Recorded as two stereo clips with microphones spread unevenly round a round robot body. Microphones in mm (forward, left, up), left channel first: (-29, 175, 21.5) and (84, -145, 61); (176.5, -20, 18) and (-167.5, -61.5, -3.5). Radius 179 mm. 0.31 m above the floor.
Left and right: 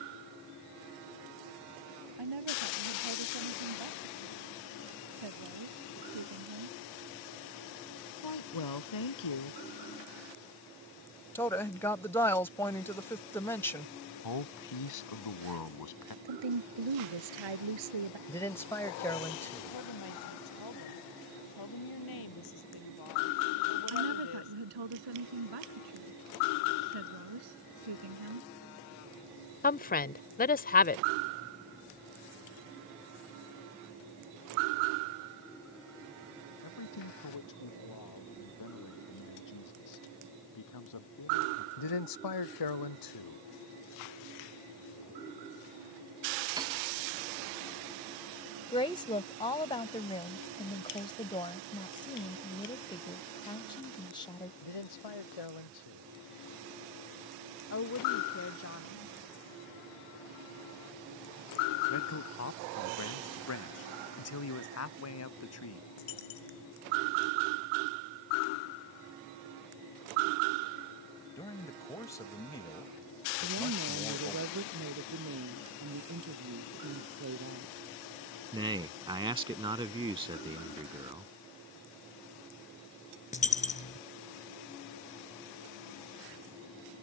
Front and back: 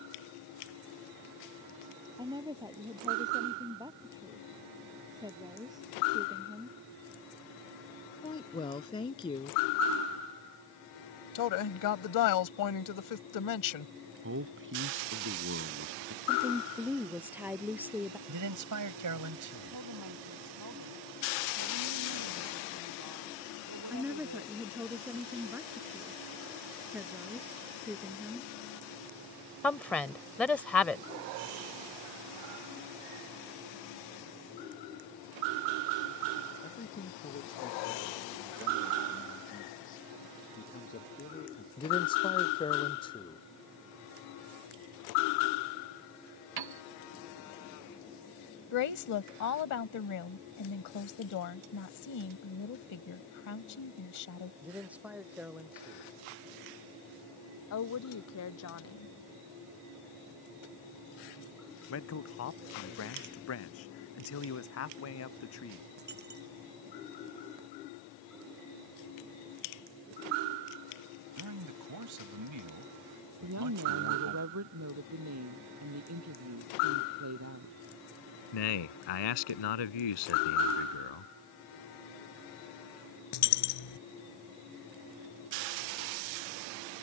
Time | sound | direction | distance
2.2 | a woman speaking | 95° right | ?
8.2 | a woman speaking | 85° left | ?
11.3 | a woman speaking | 30° left | ?
14.2 | a man speaking | 130° left | ?
16.2 | a woman speaking | 90° right | ?
18.3 | a man speaking | 175° right | ?
19.7 | a woman speaking | 140° left | ?
23.9 | a woman speaking | 90° right | ?
29.6 | a woman speaking | 95° left | ?
36.6 | a man speaking | 75° left | ?
41.8 | a man speaking | 85° left | ?
46.6 | a piano | 150° right | ?
48.7 | a woman speaking | 40° left | ?
54.6 | a man speaking | 100° left | ?
57.7 | a woman speaking | 60° left | ?
61.9 | a man speaking | 60° left | ?
66.0 | a dropped coin | 120° left | ?
71.4 | a man speaking | 175° right | ?
73.4 | a woman speaking | 125° right | ?
78.5 | a man speaking | 5° left | ?
83.3 | a dropped coin | 40° left | ?